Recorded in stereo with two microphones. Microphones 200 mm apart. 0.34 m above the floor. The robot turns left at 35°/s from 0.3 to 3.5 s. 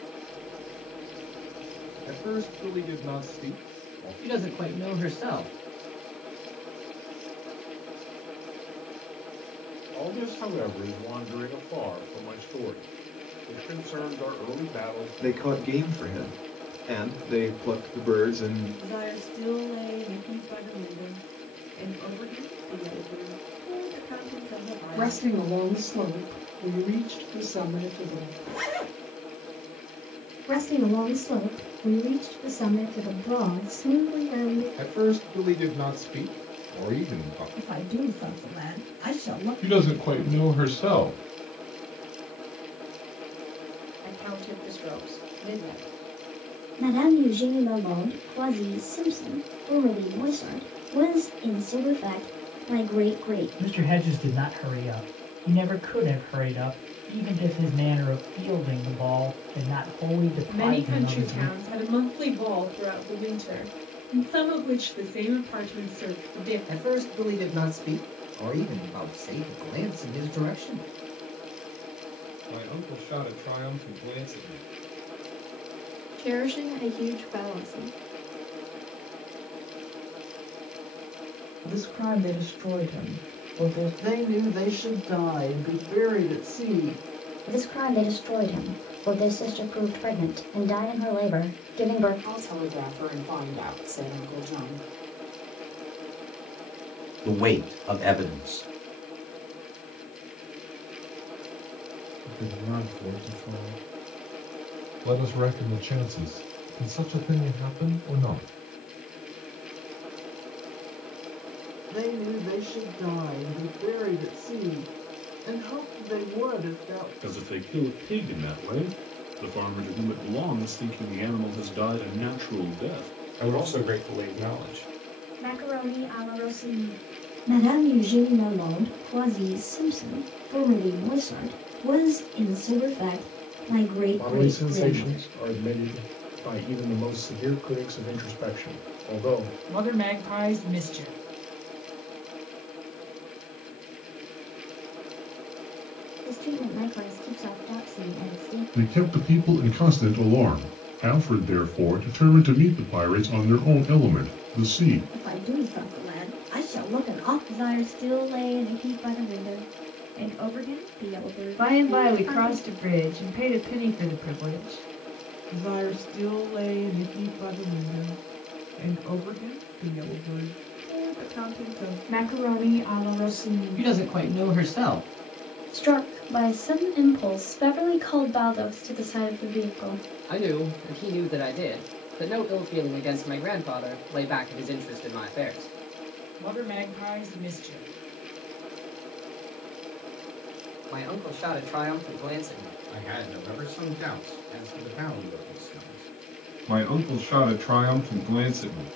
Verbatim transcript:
At first, Lily did not speak. She doesn't quite know herself. All this, however, is wandering afar from my story, which concerns our early battles. They caught game for him, and they plucked the birds and... Desire still lay vacant by the window, and over him the editor pulled the contents of the fire. Resting along the slope, we reached the summit of the broad. Resting along the slope, we reached the summit of a broad, smoothly earned... At first, Billy did not speak, or even talk. If I do, thought the lad, I shall look... She doesn't quite know herself. I counted the strokes. Midnight. Madame Eugénie Lalonde, quasi Simpson, formerly Moissart, was, in sober fact, my great-great... Mister Hedges did not hurry up. He never could have hurried up, even if his manner of fielding the ball had not wholly deprived Many country towns had a monthly ball throughout the winter, in some of which the same apartment served for dinner. At first, Billy did not speak, or even vouchsafe a glance in his direction. My uncle shot a triumphant glance at me. Cherishing a huge fallacy. This crime they destroyed him, because they knew they should die and be buried at sea. For this crime they destroyed him, but their sister proved pregnant and died in her labor, giving birth. I'll telegraph her and find out, said Uncle John. The weight of evidence. I could not afford to fall. Let us reckon the chances. Can such a thing happen or not? They knew they should die and be buried at sea, and hoped they would if that... Because if they kill a pig in that way, the farmer to whom it belongs, thinking the animal has died a natural death. I would also gratefully acknowledge. Macaroni a la Rossini. Madame Eugénie Lalonde, quasi Simpson, formerly Moissart, was, in sober fact, my great Bodily sensations are admitted by even the most severe critics of introspection, although... Mother Magpie's mischief. This treatment likewise keeps off dropsy and its sting. They kept the people in constant alarm. Alfred, therefore, determined to meet the pirates on their own element, the sea. If I do, thought the lad, I shall look an off. Desire still lay in a heap by the window, and over him the yellow bird. By and by we crossed a bridge and paid a penny for the privilege. Desire still lay in a heap by the window, and over him the yellow bird poured the contents of macaroni a la Rossini. She doesn't quite know herself. Struck by a sudden impulse, Beverly called Baldos to the side of the vehicle. I knew, and he knew that I did, that no ill feeling against my grandfather lay back of his interest in my affairs. Mother Magpie's mischief. My uncle shot a triumphant glance at me. I had, however, some doubts as to the value of these stones. My uncle shot a triumphant glance at me.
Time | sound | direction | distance
2.0 | a man speaking | 15° right (ahead or behind) | 1.5 m
4.2 | a man speaking | 5° right (ahead or behind) | 0.9 m
9.9 | a man speaking | 15° left (ahead or behind) | 0.9 m
15.2 | a man speaking | 5° left (ahead or behind) | 1.0 m
18.8 | a woman speaking | 20° left (ahead or behind) | 1.5 m
24.9 | a woman speaking | 30° right (ahead or behind) | 1.4 m
28.4 | a zipper | centre (ahead or behind) | 0.7 m
30.5 | a woman speaking | 20° left (ahead or behind) | 1.4 m
34.8 | a man speaking | 35° right (ahead or behind) | 1.7 m
37.6 | a woman speaking | 45° right (ahead or behind) | 1.7 m
39.6 | a man speaking | 30° left (ahead or behind) | 0.9 m
44.0 | a woman speaking | 25° right (ahead or behind) | 1.4 m
46.8 | a woman speaking | 25° right (ahead or behind) | 1.2 m
53.6 | a man speaking | 40° right (ahead or behind) | 1.7 m
60.5 | a woman speaking | 35° right (ahead or behind) | 1.7 m
66.7 | a man speaking | 20° right (ahead or behind) | 1.0 m
72.5 | a man speaking | 45° right (ahead or behind) | 1.4 m
76.2 | a woman speaking | centre (ahead or behind) | 0.9 m
81.6 | a woman speaking | 15° right (ahead or behind) | 1.8 m
84.0 | a woman speaking | 10° right (ahead or behind) | 1.6 m
87.5 | a woman speaking | 20° left (ahead or behind) | 0.9 m
92.2 | a woman speaking | 35° right (ahead or behind) | 1.4 m
97.2 | a man speaking | 15° right (ahead or behind) | 0.9 m
102.2 | a man speaking | 20° right (ahead or behind) | 1.1 m
105.0 | a man speaking | 40° right (ahead or behind) | 1.5 m
111.9 | a woman speaking | 20° right (ahead or behind) | 1.0 m
117.2 | a man speaking | 35° right (ahead or behind) | 1.0 m
123.4 | a man speaking | 30° right (ahead or behind) | 1.7 m
125.4 | a woman speaking | 10° right (ahead or behind) | 1.7 m
127.5 | a woman speaking | 40° right (ahead or behind) | 1.9 m
134.2 | a man speaking | 20° left (ahead or behind) | 0.9 m
139.7 | a woman speaking | 25° right (ahead or behind) | 0.9 m
146.2 | a woman speaking | 15° left (ahead or behind) | 0.9 m
148.7 | a man speaking | 35° right (ahead or behind) | 1.2 m
155.1 | a woman speaking | 25° right (ahead or behind) | 1.4 m
157.5 | a woman speaking | 10° right (ahead or behind) | 1.3 m
161.6 | a woman speaking | 50° right (ahead or behind) | 1.5 m
165.5 | a woman speaking | 5° left (ahead or behind) | 1.6 m
172.1 | a woman speaking | 25° left (ahead or behind) | 1.1 m
173.8 | a man speaking | 5° left (ahead or behind) | 1.6 m
175.7 | a woman speaking | 20° left (ahead or behind) | 1.1 m
180.3 | a man speaking | 10° left (ahead or behind) | 1.1 m
186.4 | a woman speaking | 50° right (ahead or behind) | 1.4 m
190.9 | a man speaking | 15° right (ahead or behind) | 1.1 m
192.9 | a man speaking | 10° right (ahead or behind) | 1.7 m
196.7 | a man speaking | 45° right (ahead or behind) | 1.7 m